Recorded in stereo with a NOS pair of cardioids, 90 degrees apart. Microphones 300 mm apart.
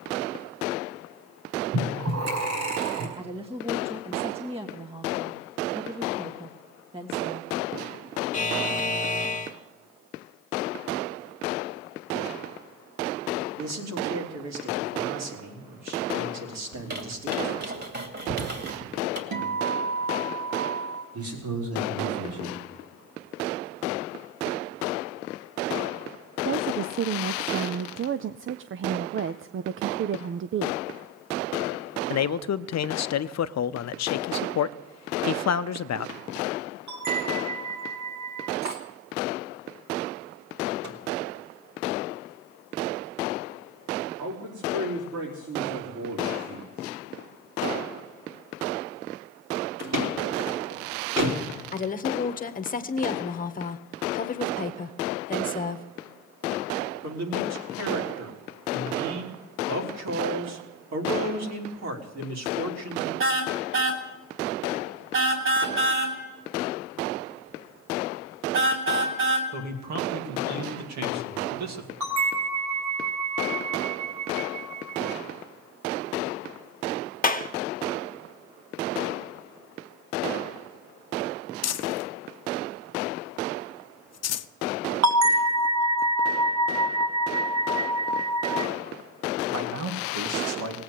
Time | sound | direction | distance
1.7 | breathing | 65° right | 4.5 m
3.2 | a woman speaking | 20° right | 1.9 m
8.3 | a buzzer | 25° left | 1.5 m
13.6 | a man speaking | 60° right | 3.5 m
16.7 | a squeak | 35° right | 3 m
19.3 | a guitar | 65° right | 3 m
21.1 | a man speaking | 65° right | 4.5 m
26.4 | a woman speaking | 40° right | 0.5 m
32.1 | a man speaking | 55° left | 0.7 m
36.9 | a bell | 70° right | 7 m
38.6 | cutlery clinking | 60° right | 3 m
40.8 | a microwave | 70° right | 3 m
44.2 | a man speaking | 65° right | 4 m
49.8 | a door slam | 60° right | 3.5 m
51.7 | a woman speaking | 25° left | 1.5 m
57.0 | a man speaking | 55° right | 3.5 m
63.2 | a car horn | 45° right | 3.5 m
69.5 | a man speaking | 60° right | 2.5 m
72.0 | a bell | 70° right | 5.5 m
77.2 | a clap | 25° left | 1.4 m
81.6 | crumpling | 55° left | 0.8 m
85.0 | a bell | 60° right | 1.0 m
89.5 | a man speaking | 70° right | 3 m